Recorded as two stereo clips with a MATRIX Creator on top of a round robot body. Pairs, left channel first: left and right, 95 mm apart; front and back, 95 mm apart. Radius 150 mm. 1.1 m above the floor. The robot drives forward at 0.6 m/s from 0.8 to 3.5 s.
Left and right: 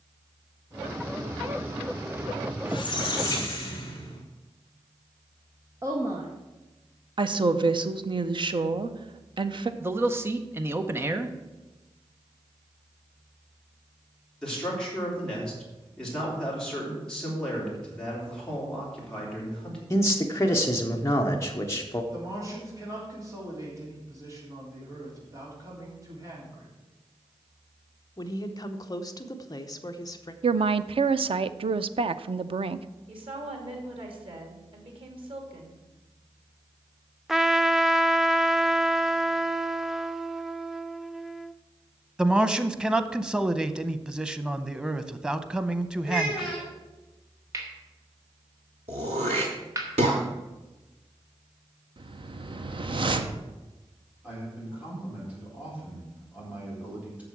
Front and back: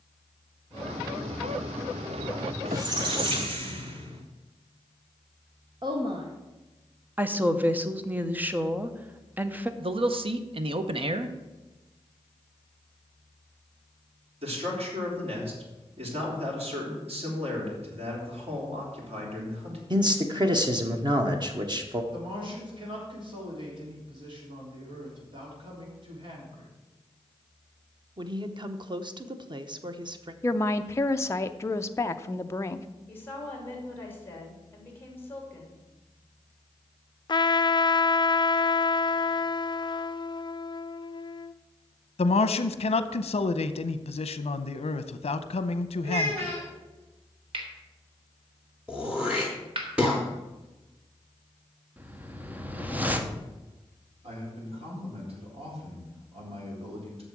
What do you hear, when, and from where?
2.6 s a squeak: 125° left, 0.7 m; by 4.2 s 150° left, 1.0 m
5.8 s a woman speaking: 145° right, 1.2 m
7.2 s a woman speaking: 110° right, 0.9 m
9.8 s a man speaking: 155° right, 0.9 m
14.4 s a man speaking: 175° left, 3.5 m
19.9 s a man speaking: 145° left, 1.1 m
22.1 s a man speaking: 145° right, 3.5 m
28.2 s a woman speaking: 140° left, 1.0 m
30.4 s a woman speaking: 65° right, 0.5 m
33.1 s a woman speaking: 70° right, 3 m
37.3 s a trumpet: 5° right, 0.5 m
42.2 s a man speaking: 5° right, 0.7 m
46.0 s a child speaking: 175° right, 4.5 m
47.5 s cutlery clinking: 150° right, 1.5 m
48.9 s throat clearing: 100° right, 0.9 m
52.0 s a whoosh: 110° right, 1.0 m
54.2 s a man speaking: 165° right, 4.5 m